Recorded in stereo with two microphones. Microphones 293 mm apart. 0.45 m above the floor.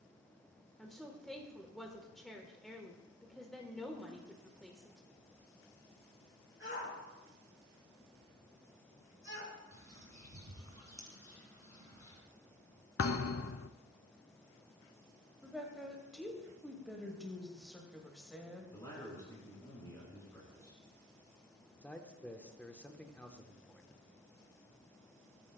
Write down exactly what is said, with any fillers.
I'm so thankful it wasn't a cherished heirloom, because then no money would replace it. Rebecca, do you think we'd better do as the circular said? The latter was speaking only on his breakfast. Besides this, there is something else of importance.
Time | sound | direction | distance
0.8 | a woman speaking | centre (ahead or behind) | 1.1 m
6.6 | a shout | 40° left (ahead or behind) | 4 m
9.7 | a bird | 65° right (ahead or behind) | 2 m
13.0 | a thud | 55° left (ahead or behind) | 0.5 m
15.4 | a woman speaking | centre (ahead or behind) | 1.8 m
18.7 | a man speaking | 10° left (ahead or behind) | 4.5 m
21.8 | a man speaking | 5° left (ahead or behind) | 0.9 m